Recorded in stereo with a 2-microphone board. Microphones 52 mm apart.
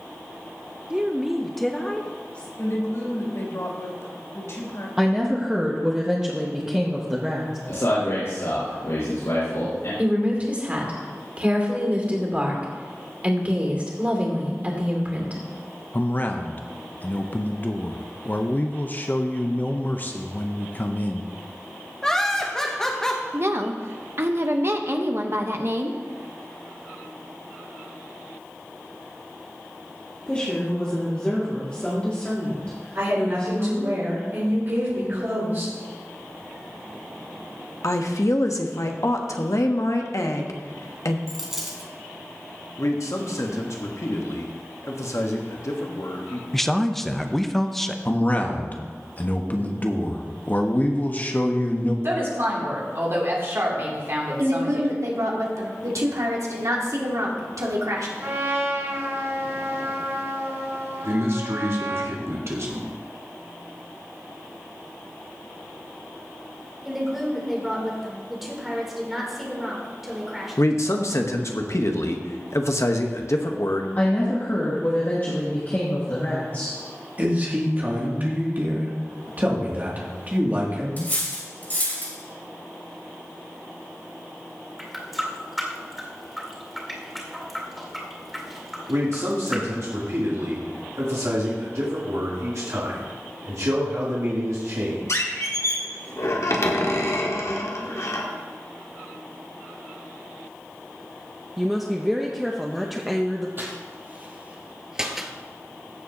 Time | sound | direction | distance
0.9 | a woman speaking | 15° right (ahead or behind) | 0.8 m
2.6 | a woman speaking | 60° left (ahead or behind) | 3 m
5.0 | a woman speaking | 15° right (ahead or behind) | 1.1 m
7.7 | a man speaking | 75° left (ahead or behind) | 4 m
10.0 | a woman speaking | 25° right (ahead or behind) | 2.5 m
15.9 | a man speaking | 35° left (ahead or behind) | 0.7 m
22.0 | laughter | 10° left (ahead or behind) | 0.7 m
23.3 | a woman speaking | 50° right (ahead or behind) | 0.9 m
30.3 | a woman speaking | 20° left (ahead or behind) | 2 m
33.0 | a woman speaking | 45° right (ahead or behind) | 4 m
37.8 | a woman speaking | 70° left (ahead or behind) | 1.0 m
41.3 | a dropped coin | 5° right (ahead or behind) | 2 m
42.8 | a man speaking | 65° left (ahead or behind) | 1.2 m
46.5 | a man speaking | 5° left (ahead or behind) | 0.7 m
48.0 | a man speaking | 30° left (ahead or behind) | 1.1 m
52.0 | a woman speaking | 50° right (ahead or behind) | 2.5 m
54.4 | a woman speaking | 80° right | 2 m
58.2 | a trumpet | 45° right (ahead or behind) | 1.4 m
61.0 | a man speaking | 55° right (ahead or behind) | 2 m
66.8 | a woman speaking | 5° right (ahead or behind) | 3 m
70.6 | a man speaking | 60° left (ahead or behind) | 1.0 m
74.0 | a woman speaking | 35° left (ahead or behind) | 1.7 m
77.2 | a man speaking | 35° right (ahead or behind) | 2 m
81.0 | cutlery clinking | 35° left (ahead or behind) | 2.5 m
84.8 | a running tap | centre (ahead or behind) | 2 m
88.9 | a man speaking | 70° right (ahead or behind) | 3 m
95.1 | a squeak | 65° left (ahead or behind) | 1.3 m
101.6 | a woman speaking | 5° right (ahead or behind) | 0.7 m
103.6 | footsteps | 40° right (ahead or behind) | 2 m